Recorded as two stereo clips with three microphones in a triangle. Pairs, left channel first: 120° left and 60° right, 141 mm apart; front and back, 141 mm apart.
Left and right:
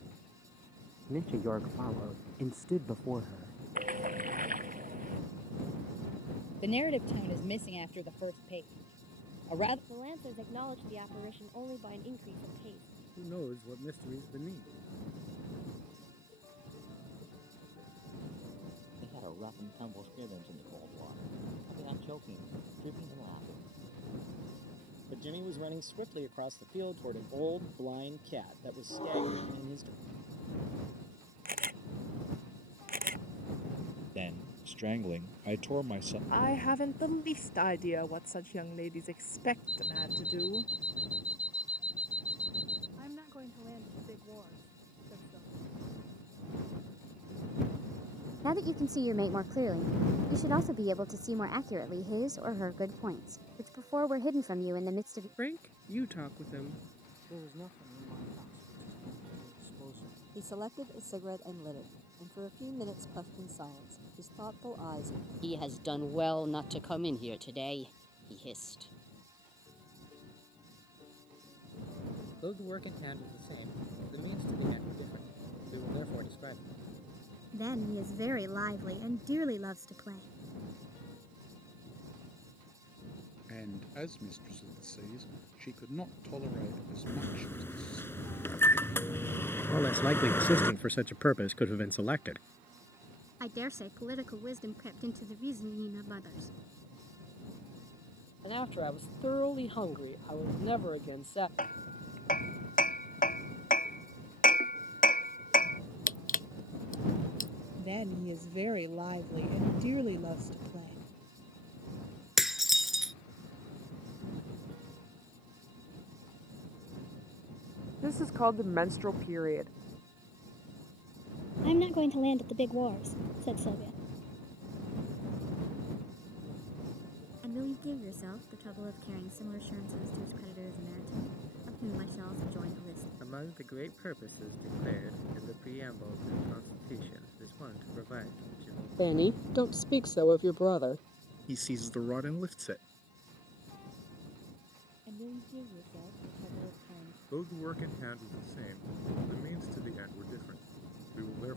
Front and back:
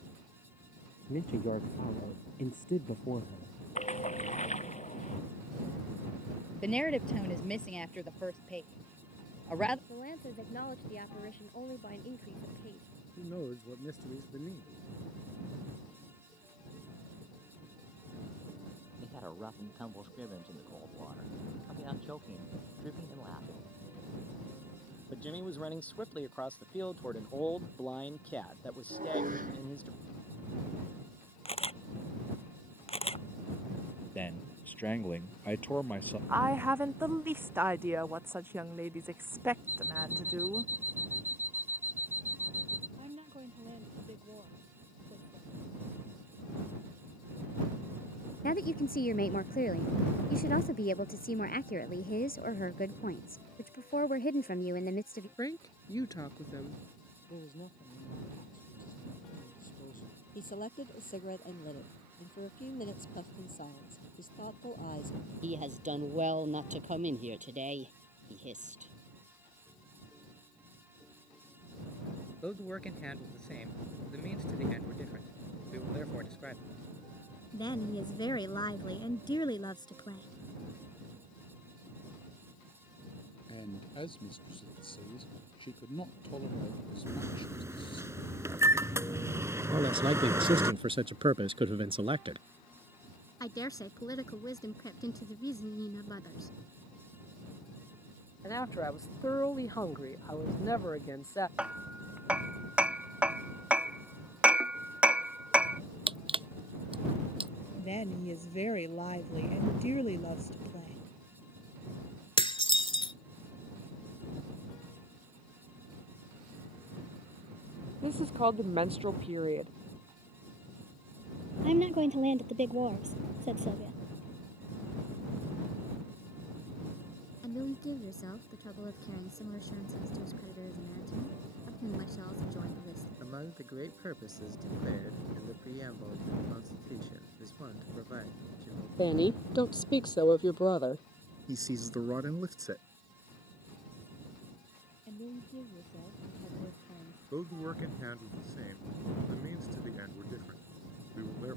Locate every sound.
1.1 s a woman speaking: 20° left; by 3.6 s 35° left
3.8 s a splash: 35° right
6.6 s a woman speaking: 85° left
9.9 s a woman speaking: 20° right
13.2 s a man speaking: 55° left
19.0 s a man speaking: 95° right
25.1 s a man speaking: 80° right
28.9 s dishes clattering: 160° left
31.4 s a camera shutter: 50° right
34.1 s a man speaking: 75° right
36.3 s a woman speaking: 105° left
39.7 s an alarm clock: 140° right
43.0 s a woman speaking: 135° right
48.4 s a woman speaking: 5° left
55.4 s a woman speaking: 50° left
57.3 s a man speaking: 15° left
60.4 s a woman speaking: 5° left
65.4 s a woman speaking: 150° right
72.4 s a man speaking: 85° left
77.5 s a woman speaking: 15° right
83.5 s a man speaking: 40° left
87.1 s a microwave: 160° left
89.7 s a man speaking: 170° right
93.4 s a woman speaking: 20° right
98.4 s a man speaking: 70° left
101.6 s hammering: 100° left
106.1 s crushing: 130° left
107.8 s a woman speaking: 25° right
112.4 s dishes clattering: 25° left
118.0 s a woman speaking: 130° right
121.6 s a woman speaking: 155° left
127.4 s a woman speaking: 10° right
133.2 s a man speaking: 175° right
139.0 s a woman speaking: 60° left
141.5 s a man speaking: 145° right
145.1 s a woman speaking: 20° right
147.3 s a man speaking: 150° left